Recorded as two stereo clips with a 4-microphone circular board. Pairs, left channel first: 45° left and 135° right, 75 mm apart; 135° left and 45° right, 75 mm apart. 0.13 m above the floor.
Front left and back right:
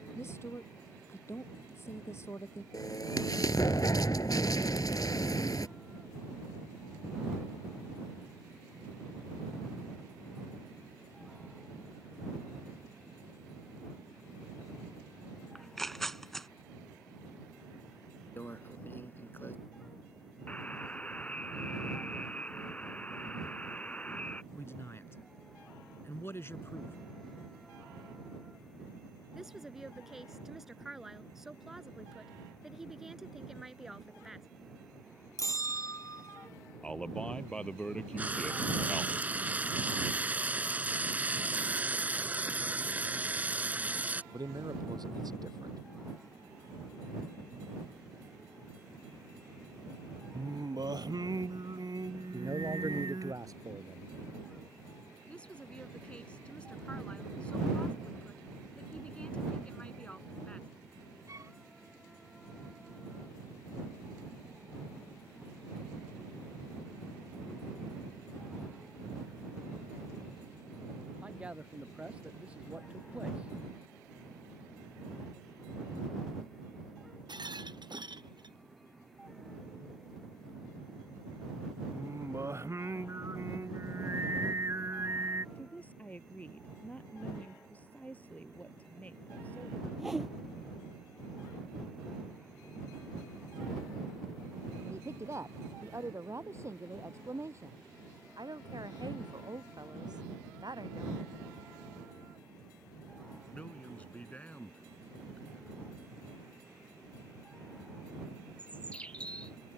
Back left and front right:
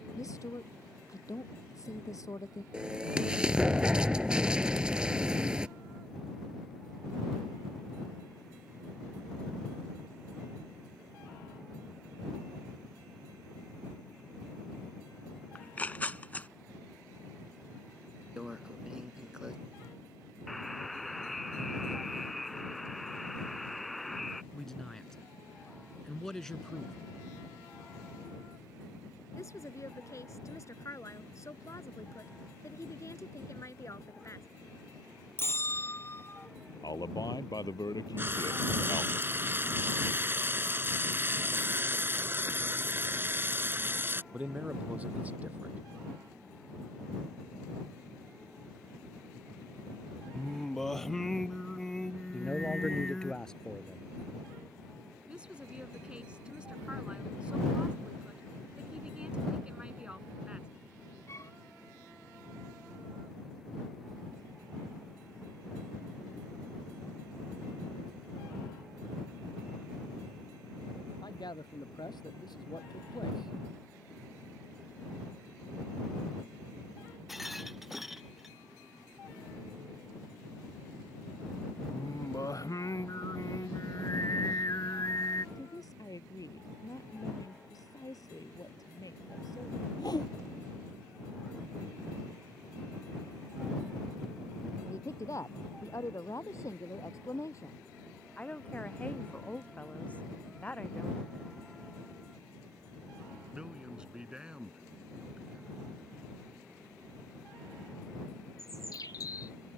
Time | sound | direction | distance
0.1 | a woman speaking | 95° left | ?
2.7 | an explosion | 30° left | ?
15.6 | tearing paper | 125° left | ?
18.4 | a microwave | 25° left | ?
20.5 | a buzzer | 50° left | ?
24.5 | a man speaking | 55° left | ?
29.4 | a woman speaking | 140° left | ?
35.4 | a bell | 80° left | ?
36.8 | a man speaking | 120° left | ?
38.2 | frying | 80° right | ?
44.3 | a man speaking | 115° right | ?
50.3 | singing | 140° right | ?
52.3 | a man speaking | 145° right | ?
55.3 | a woman speaking | straight ahead | ?
61.3 | a violin | straight behind | ?
71.2 | a man speaking | 150° left | ?
77.3 | a rattle | 135° right | ?
81.9 | singing | 175° left | ?
85.5 | a woman speaking | 110° left | ?
90.0 | a whoosh | 140° left | ?
94.8 | a woman speaking | straight behind | ?
98.4 | a woman speaking | 155° right | ?
103.5 | a man speaking | 10° left | ?
108.6 | a bird | 115° left | ?